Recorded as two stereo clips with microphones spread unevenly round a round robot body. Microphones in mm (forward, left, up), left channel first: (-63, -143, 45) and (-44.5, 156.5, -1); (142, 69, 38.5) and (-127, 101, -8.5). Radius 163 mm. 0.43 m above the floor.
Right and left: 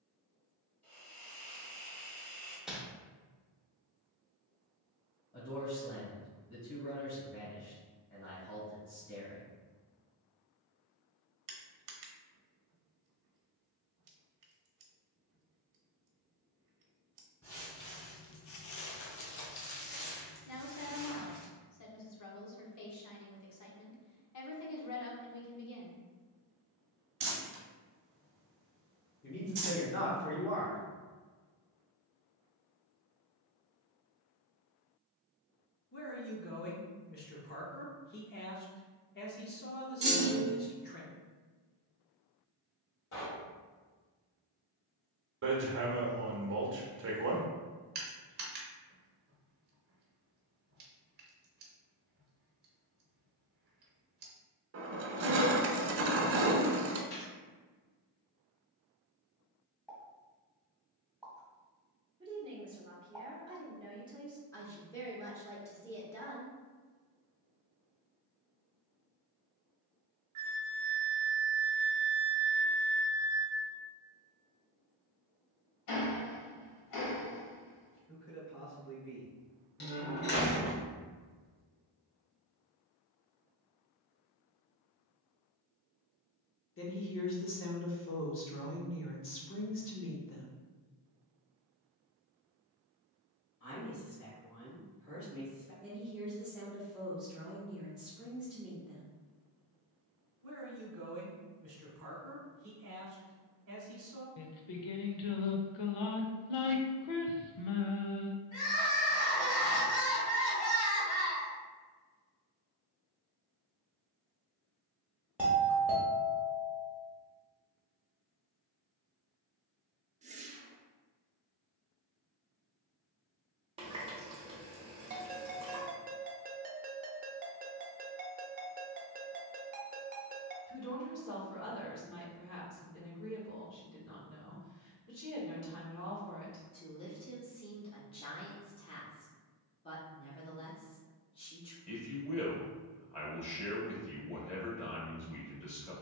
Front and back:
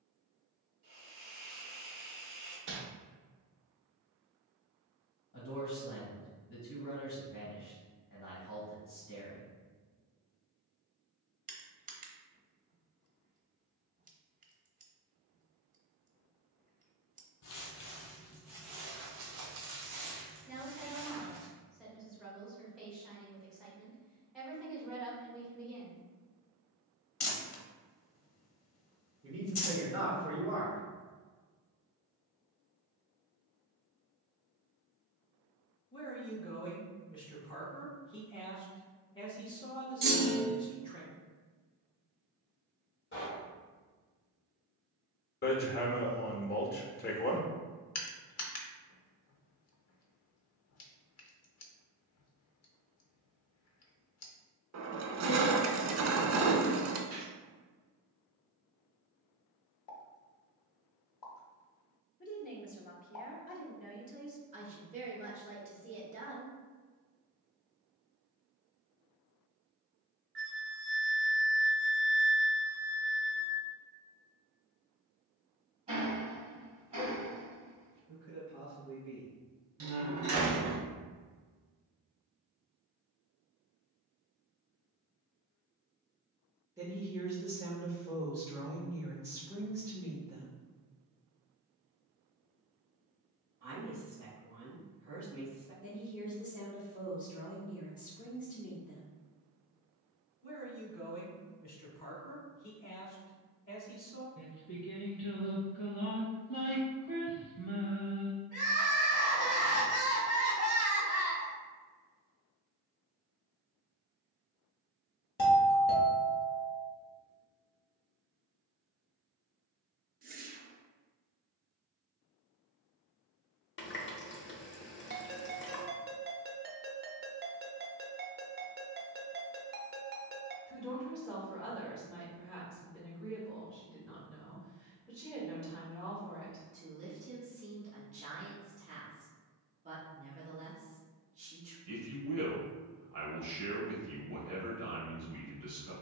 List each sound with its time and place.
0.8 s a hiss: 170° left, 1.4 m
2.7 s crumpling: 165° left, 0.8 m
5.3 s a man speaking: 35° right, 1.9 m
11.5 s crushing: 110° left, 0.8 m
17.4 s footsteps: 15° right, 0.8 m; by 21.5 s 155° right, 2 m
20.5 s a woman speaking: 105° right, 1.0 m
27.2 s crumpling: 30° left, 0.8 m
29.2 s a man speaking: 140° right, 1.4 m
35.9 s a man speaking: 80° right, 0.8 m
40.0 s a clunk: 140° left, 1.1 m
43.1 s knocking: 60° right, 1.6 m
45.4 s hammering: 55° left, 0.7 m
48.0 s crushing: 35° left, 0.7 m
54.7 s crushing: 140° left, 0.7 m
57.1 s a gunshot: 140° right, 1.3 m
59.9 s a pop: 5° right, 0.7 m
62.2 s a woman speaking: 45° left, 0.8 m
64.5 s a woman speaking: 175° left, 0.8 m
70.3 s a flute: 120° left, 0.5 m
75.9 s ticking: 115° right, 1.3 m
78.1 s a man speaking: 150° right, 1.6 m
79.8 s a door slam: 155° right, 1.2 m
86.8 s a woman speaking: 125° right, 0.9 m
93.6 s a woman speaking: 105° right, 1.7 m
95.8 s a woman speaking: 30° left, 0.9 m
100.4 s a man speaking: 70° left, 1.1 m
104.4 s singing: 75° right, 0.5 m
108.5 s crying: 135° right, 1.8 m
115.4 s a doorbell: 25° left, 1.2 m
120.2 s a whoosh: 135° left, 0.6 m
123.8 s a running tap: 35° left, 0.5 m
125.1 s a ringtone: 135° left, 0.6 m
130.7 s a woman speaking: 105° right, 1.6 m
136.7 s a woman speaking: 170° right, 0.9 m
141.9 s a man speaking: 165° right, 1.6 m